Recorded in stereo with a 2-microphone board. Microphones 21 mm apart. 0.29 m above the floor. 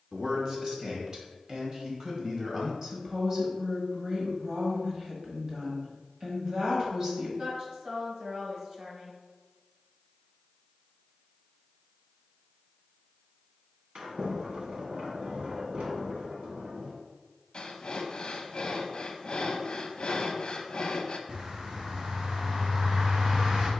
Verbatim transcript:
The words escaped, and he could neither un "Suppose it were a great wrong that had been done, and that was the" Scotch songs are always charming.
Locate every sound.
0.1 s a man speaking: 35° right (ahead or behind), 1.5 m; by 2.7 s 25° right (ahead or behind), 1.4 m
2.8 s a woman speaking: 35° right (ahead or behind), 1.4 m
7.4 s a woman speaking: 40° right (ahead or behind), 1.8 m
13.9 s a sliding door: 70° right (ahead or behind), 1.1 m
17.5 s breathing: 45° left (ahead or behind), 0.6 m
21.3 s a bird: 45° right (ahead or behind), 1.1 m